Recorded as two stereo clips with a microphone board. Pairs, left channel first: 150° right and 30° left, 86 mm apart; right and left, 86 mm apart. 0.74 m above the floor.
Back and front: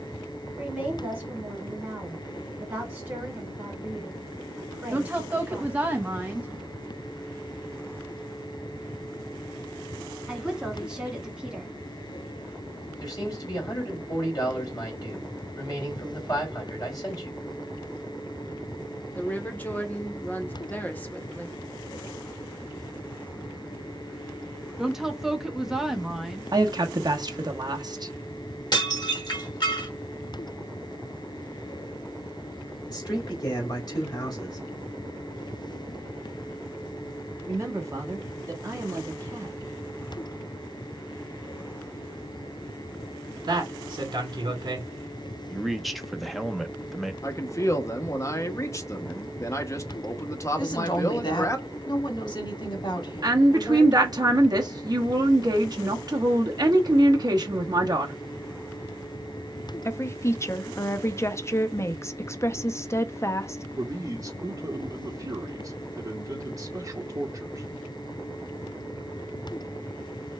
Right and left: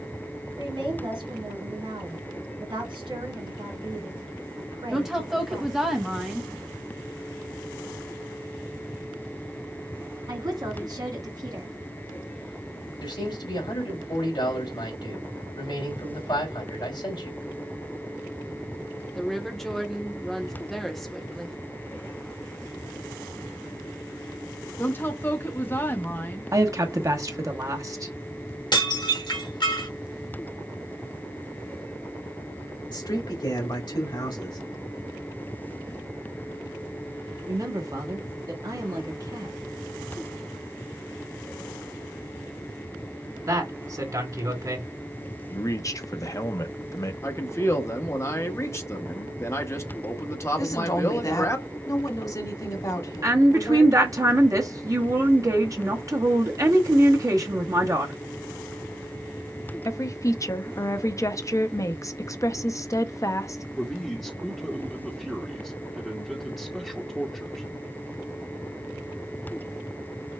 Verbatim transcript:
Remain thus for more than an hour, without stirring and without moving. Pray. Don't tell folk it was I, mind. I whistled and showed it to Peter. There seems to be one hundred forty dollars my due, remaining from the five hundred I sent you. The River Jordan runs very swiftly. Don't tell folk it was I, mind. I have kept the best for the last. The street began by two houses. Remember, Father, that I am like a cat. That, said Don Quixote. You reached for the helmet. The man. I can feel them when I reach them, and then I just open the top Isn't of my bill and that. grab. No one knows anything about him. And between that time and this, you will engage not to hold any communication with my daughter. Every feature or every gesture it makes expresses steadfast. For these, Uto and the Furies had invented special tortures.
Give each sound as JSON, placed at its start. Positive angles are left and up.
{"t": 0.6, "sound": "a woman speaking", "azimuth_deg": 90, "distance_m": 2.5}
{"t": 4.9, "sound": "a woman speaking", "azimuth_deg": 15, "distance_m": 0.8}
{"t": 10.3, "sound": "a woman speaking", "azimuth_deg": 105, "distance_m": 1.7}
{"t": 13.0, "sound": "a man speaking", "azimuth_deg": -110, "distance_m": 2.5}
{"t": 19.1, "sound": "a woman speaking", "azimuth_deg": -175, "distance_m": 1.0}
{"t": 24.8, "sound": "a woman speaking", "azimuth_deg": -50, "distance_m": 0.9}
{"t": 26.5, "sound": "a woman speaking", "azimuth_deg": 50, "distance_m": 1.1}
{"t": 28.7, "sound": "dishes clattering", "azimuth_deg": -115, "distance_m": 1.5}
{"t": 32.9, "sound": "a man speaking", "azimuth_deg": -120, "distance_m": 2.0}
{"t": 37.5, "sound": "a man speaking", "azimuth_deg": 70, "distance_m": 1.5}
{"t": 43.5, "sound": "a man speaking", "azimuth_deg": 45, "distance_m": 2.0}
{"t": 45.5, "sound": "a man speaking", "azimuth_deg": -60, "distance_m": 0.7}
{"t": 47.2, "sound": "a man speaking", "azimuth_deg": -125, "distance_m": 0.9}
{"t": 50.6, "sound": "a woman speaking", "azimuth_deg": -130, "distance_m": 1.6}
{"t": 53.2, "sound": "a woman speaking", "azimuth_deg": 55, "distance_m": 1.2}
{"t": 59.9, "sound": "a woman speaking", "azimuth_deg": -115, "distance_m": 0.6}
{"t": 63.8, "sound": "a man speaking", "azimuth_deg": 5, "distance_m": 1.0}